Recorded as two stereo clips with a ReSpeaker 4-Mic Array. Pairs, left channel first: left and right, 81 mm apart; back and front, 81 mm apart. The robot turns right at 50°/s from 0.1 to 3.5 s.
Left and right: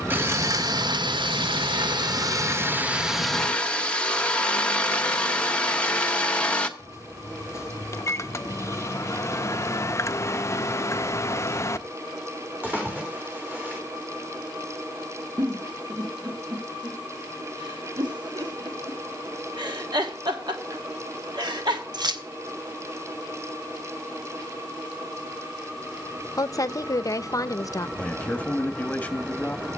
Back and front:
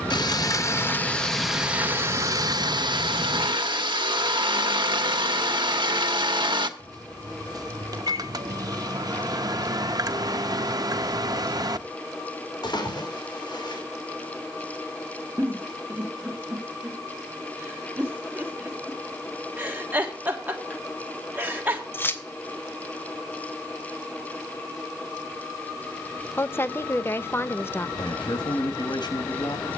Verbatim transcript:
Old said he grew very fond of his doctor. Careful manipulation of the doctor.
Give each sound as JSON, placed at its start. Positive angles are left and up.
{"t": 0.1, "sound": "sawing", "azimuth_deg": -155, "distance_m": 1.2}
{"t": 6.8, "sound": "a microwave", "azimuth_deg": 35, "distance_m": 0.5}
{"t": 12.6, "sound": "a splash", "azimuth_deg": -160, "distance_m": 3.5}
{"t": 15.4, "sound": "a giggle", "azimuth_deg": -65, "distance_m": 1.9}
{"t": 21.9, "sound": "keys jangling", "azimuth_deg": -120, "distance_m": 1.1}
{"t": 26.4, "sound": "a woman speaking", "azimuth_deg": 125, "distance_m": 0.6}
{"t": 28.0, "sound": "a man speaking", "azimuth_deg": 165, "distance_m": 1.2}